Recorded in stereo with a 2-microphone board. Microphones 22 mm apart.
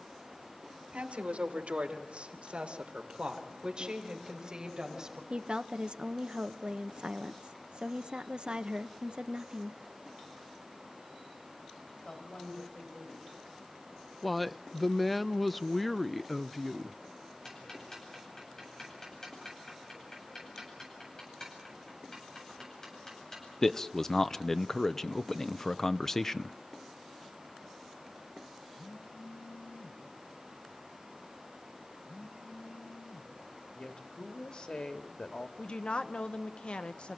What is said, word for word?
Patsy was overjoyed at the success of her plot, which she had conceived on the spot. He felt that his only hope lay in silence, so he sat beside her and said nothing. Felt wonderfully moved. Why, the man was weary of you. This was not an encouraging opening for a conversation. Yet who will say that all... We do not know the mechanics of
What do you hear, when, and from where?
0.9 s a woman speaking: 80° right, 3.5 m; by 5.2 s 30° right (ahead or behind), 4.5 m
5.3 s a woman speaking: 55° right (ahead or behind), 1.0 m
11.9 s a woman speaking: 50° left (ahead or behind), 5 m
14.2 s a woman speaking: centre (ahead or behind), 0.5 m
17.4 s ticking: 25° left (ahead or behind), 9 m
23.6 s a man speaking: 20° left (ahead or behind), 0.6 m
28.8 s a phone buzzing: 60° left (ahead or behind), 7.5 m
33.8 s a woman speaking: 50° left (ahead or behind), 2 m
35.6 s a woman speaking: 55° left (ahead or behind), 1.0 m